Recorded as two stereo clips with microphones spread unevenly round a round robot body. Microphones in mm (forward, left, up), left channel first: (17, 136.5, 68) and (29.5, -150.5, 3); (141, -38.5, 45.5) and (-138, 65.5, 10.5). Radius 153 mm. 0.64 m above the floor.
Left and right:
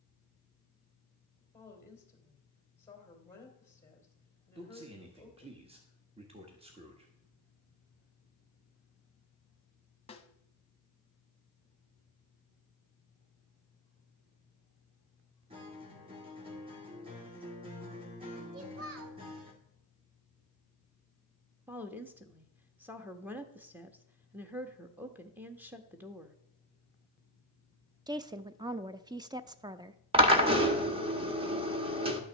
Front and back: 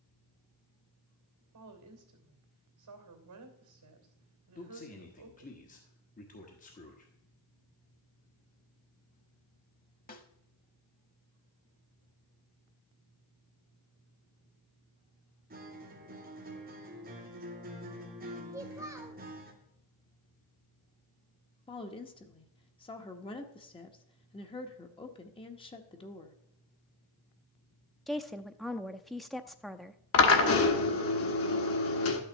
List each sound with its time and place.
1.5 s a woman speaking: straight behind, 2.5 m
4.5 s a man speaking: 75° right, 1.4 m
10.1 s a snare drum: 20° left, 1.2 m
15.5 s a guitar: 150° right, 2 m
18.5 s a child speaking: 120° right, 1.4 m
21.7 s a woman speaking: 80° right, 1.1 m
28.1 s a woman speaking: 120° right, 0.6 m
30.1 s a drill: 45° right, 1.4 m